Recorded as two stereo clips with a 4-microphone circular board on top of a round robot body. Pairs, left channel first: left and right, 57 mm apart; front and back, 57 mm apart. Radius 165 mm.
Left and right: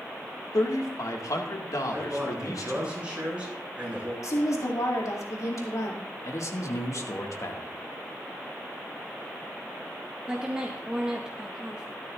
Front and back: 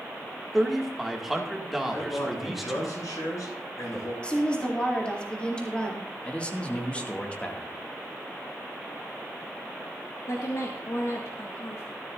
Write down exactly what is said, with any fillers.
thirty-five hundred dollars for these two. Soon as the water doth begin to run. Edison's new storage battery. Like a night worn out by coffee.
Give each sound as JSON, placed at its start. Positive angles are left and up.
{"t": 0.5, "sound": "a man speaking", "azimuth_deg": 95, "distance_m": 2.0}
{"t": 1.9, "sound": "a man speaking", "azimuth_deg": -20, "distance_m": 7.5}
{"t": 4.2, "sound": "a woman speaking", "azimuth_deg": 70, "distance_m": 2.5}
{"t": 6.2, "sound": "a man speaking", "azimuth_deg": 65, "distance_m": 2.0}
{"t": 10.3, "sound": "a woman speaking", "azimuth_deg": -15, "distance_m": 1.7}